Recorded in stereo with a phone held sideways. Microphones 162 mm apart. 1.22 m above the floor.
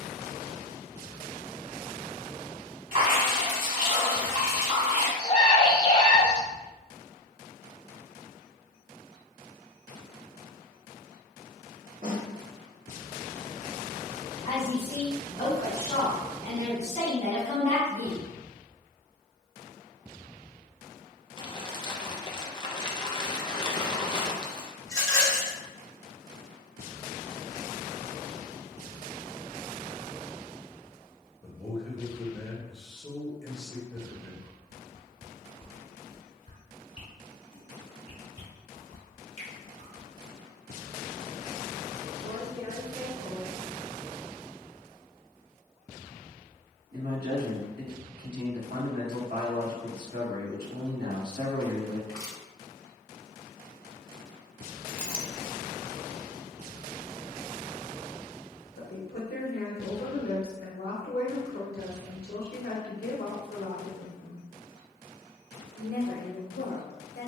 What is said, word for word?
As you see, both are strong, and they're saying that they'll come back to me. The motive of the man is so insignificant. In my judgment, it contained a fundamental biological discovery which only now, several years later, but they put their hands over her lips and locked away her protest until she had to give up for lack of them. Never in the world. That's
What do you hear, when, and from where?
2.9 s dripping: 55° right (ahead or behind), 1.5 m
5.2 s a scream: 35° left (ahead or behind), 0.7 m
12.0 s a snare drum: 55° right (ahead or behind), 1.3 m
14.4 s a woman speaking: 35° left (ahead or behind), 1.4 m
21.4 s crumpling: 30° left (ahead or behind), 0.5 m
24.8 s a rattle: 20° left (ahead or behind), 1.0 m
31.4 s a man speaking: centre (ahead or behind), 1.1 m
34.4 s a whoosh: 40° left (ahead or behind), 1.4 m
39.4 s a finger snap: 40° left (ahead or behind), 1.0 m
42.2 s a woman speaking: 70° right (ahead or behind), 1.7 m
46.9 s a man speaking: 75° right (ahead or behind), 1.6 m
52.1 s crushing: 25° left (ahead or behind), 0.9 m
54.9 s a clink: 10° right (ahead or behind), 0.6 m
58.8 s a woman speaking: 70° left (ahead or behind), 1.0 m
65.8 s a woman speaking: 80° left, 0.9 m